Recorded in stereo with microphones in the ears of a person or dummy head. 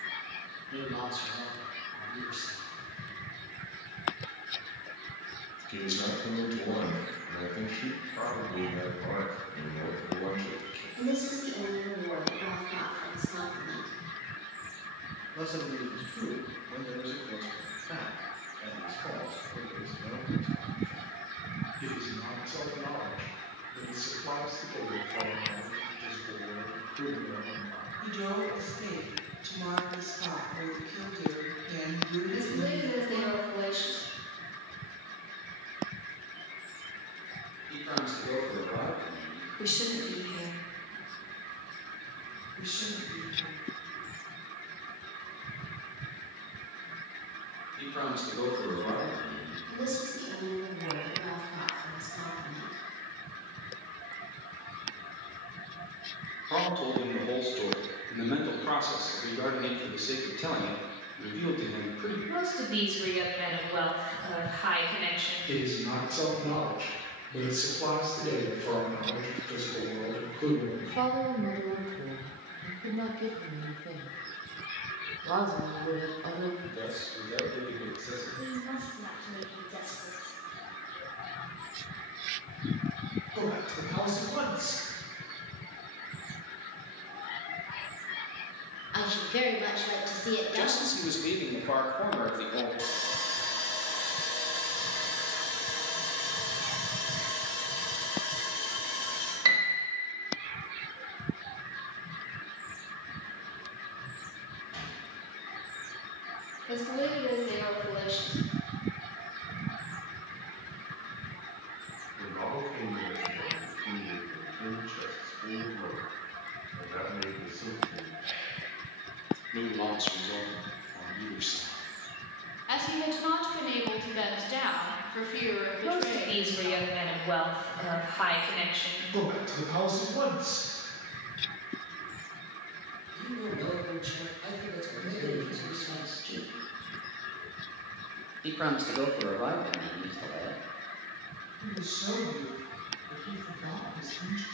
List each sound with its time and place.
0.7 s a man speaking: 55° right (ahead or behind), 1.0 m; by 2.8 s 40° right (ahead or behind), 1.3 m
5.7 s a man speaking: 50° left (ahead or behind), 0.8 m
11.0 s a woman speaking: 30° right (ahead or behind), 1.6 m
15.3 s a man speaking: 10° right (ahead or behind), 0.7 m
21.8 s a man speaking: centre (ahead or behind), 0.9 m
28.0 s a woman speaking: 35° right (ahead or behind), 1.1 m
32.3 s a woman speaking: 10° left (ahead or behind), 1.8 m
37.7 s a man speaking: 30° right (ahead or behind), 1.7 m
39.6 s a woman speaking: 15° left (ahead or behind), 0.7 m
42.6 s a woman speaking: 50° right (ahead or behind), 1.6 m
47.8 s a man speaking: centre (ahead or behind), 1.8 m
49.7 s a woman speaking: 60° right (ahead or behind), 1.2 m
56.5 s a man speaking: 10° left (ahead or behind), 0.9 m
62.3 s a woman speaking: 50° right (ahead or behind), 0.7 m
65.5 s a man speaking: 10° right (ahead or behind), 1.3 m
70.8 s a woman speaking: 70° right (ahead or behind), 0.5 m
76.6 s a man speaking: 25° left (ahead or behind), 1.3 m
78.4 s a woman speaking: 15° left (ahead or behind), 1.2 m
83.3 s a man speaking: 15° right (ahead or behind), 1.2 m
88.9 s a woman speaking: 55° left (ahead or behind), 0.6 m
90.5 s a man speaking: 45° left (ahead or behind), 0.6 m
92.8 s sawing: 10° left (ahead or behind), 0.7 m
99.5 s a piano: 20° right (ahead or behind), 0.8 m
104.7 s a camera shutter: 10° right (ahead or behind), 1.1 m
106.7 s a woman speaking: 40° left (ahead or behind), 0.5 m
112.2 s a man speaking: 40° right (ahead or behind), 1.8 m
118.2 s whispering: 10° right (ahead or behind), 1.3 m
119.5 s a man speaking: 30° left (ahead or behind), 0.7 m
122.7 s a woman speaking: 70° left (ahead or behind), 0.5 m
125.8 s a woman speaking: 5° left (ahead or behind), 0.8 m
129.1 s a man speaking: 65° right (ahead or behind), 1.0 m
133.2 s a man speaking: 60° right (ahead or behind), 1.2 m
135.0 s a man speaking: 5° left (ahead or behind), 1.4 m
138.4 s a man speaking: 10° right (ahead or behind), 0.6 m
141.6 s a woman speaking: 65° right (ahead or behind), 1.2 m